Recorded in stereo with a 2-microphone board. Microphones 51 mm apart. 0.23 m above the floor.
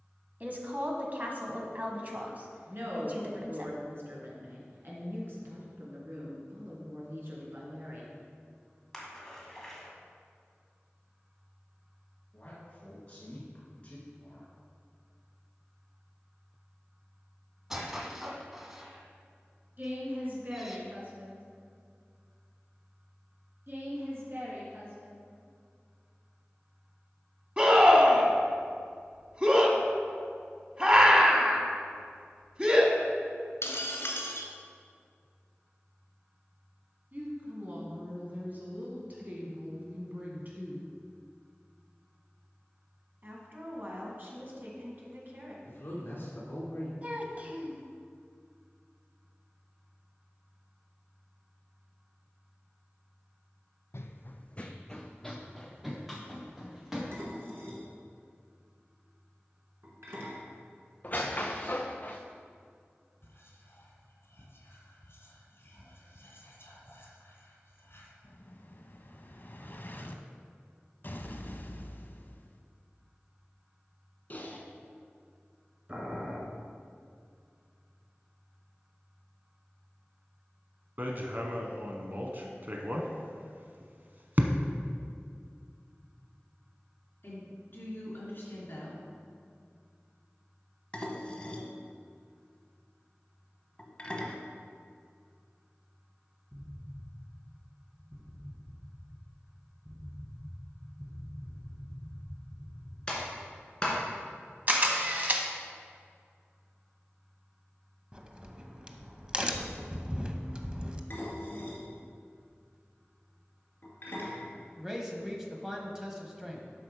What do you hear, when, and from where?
0.4 s a woman speaking: 40° right (ahead or behind), 1.4 m
2.7 s a woman speaking: 55° right (ahead or behind), 2.5 m
8.9 s a splash: 10° left (ahead or behind), 2.0 m
12.3 s a man speaking: 30° left (ahead or behind), 2.5 m
17.7 s a squeak: 10° right (ahead or behind), 1.3 m
19.8 s a woman speaking: 45° right (ahead or behind), 3 m
23.7 s a woman speaking: 60° right (ahead or behind), 3 m
27.6 s a scream: 25° right (ahead or behind), 1.3 m
33.6 s breaking glass: 70° left (ahead or behind), 1.5 m
37.1 s a woman speaking: 40° right (ahead or behind), 1.9 m
43.2 s a woman speaking: 45° right (ahead or behind), 2 m
45.6 s a man speaking: 50° left (ahead or behind), 3 m
47.0 s a child speaking: 35° right (ahead or behind), 1.1 m
53.9 s running footsteps: 75° left (ahead or behind), 0.5 m; by 57.0 s 10° right (ahead or behind), 3 m
57.1 s dishes clattering: 65° right (ahead or behind), 1.7 m
61.0 s a squeak: 35° left (ahead or behind), 1.1 m
63.2 s whispering: 60° left (ahead or behind), 2 m
68.2 s an explosion: 50° left (ahead or behind), 0.6 m
74.3 s typing on a keyboard: 40° left (ahead or behind), 1.0 m
75.9 s boiling: 30° right (ahead or behind), 1.9 m
81.0 s hammering: 45° right (ahead or behind), 0.9 m
87.2 s a woman speaking: 45° left (ahead or behind), 3.5 m
90.9 s dishes clattering: 20° left (ahead or behind), 1.1 m
96.5 s an explosion: 50° right (ahead or behind), 2.0 m
103.1 s a clap: 20° left (ahead or behind), 2.5 m
104.7 s a camera shutter: 40° right (ahead or behind), 1.0 m
108.1 s a crack: 20° right (ahead or behind), 0.7 m
111.1 s dishes clattering: 50° left (ahead or behind), 2.5 m
114.8 s a man speaking: 10° right (ahead or behind), 1.2 m